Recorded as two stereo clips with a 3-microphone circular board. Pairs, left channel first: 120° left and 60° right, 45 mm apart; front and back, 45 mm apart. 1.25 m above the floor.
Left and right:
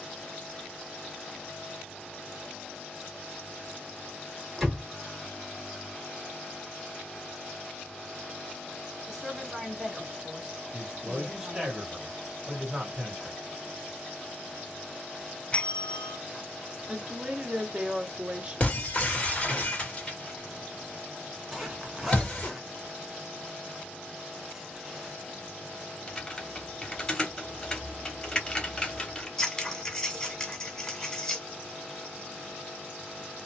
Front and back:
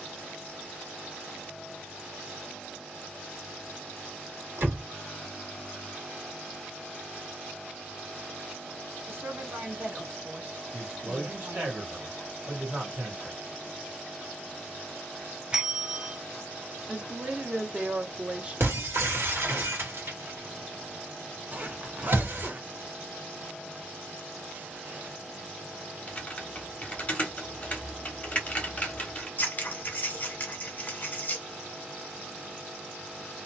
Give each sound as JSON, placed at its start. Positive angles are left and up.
{"t": 4.6, "sound": "a door slam", "azimuth_deg": -145, "distance_m": 1.5}
{"t": 9.1, "sound": "a woman speaking", "azimuth_deg": -145, "distance_m": 1.7}
{"t": 10.7, "sound": "a man speaking", "azimuth_deg": -140, "distance_m": 1.7}
{"t": 15.5, "sound": "a bell", "azimuth_deg": 135, "distance_m": 0.5}
{"t": 16.9, "sound": "a woman speaking", "azimuth_deg": -120, "distance_m": 0.8}
{"t": 18.6, "sound": "breaking glass", "azimuth_deg": 175, "distance_m": 1.1}
{"t": 21.5, "sound": "a zipper", "azimuth_deg": -140, "distance_m": 0.7}
{"t": 26.1, "sound": "typing on a keyboard", "azimuth_deg": 55, "distance_m": 0.9}
{"t": 29.4, "sound": "scissors", "azimuth_deg": 50, "distance_m": 0.9}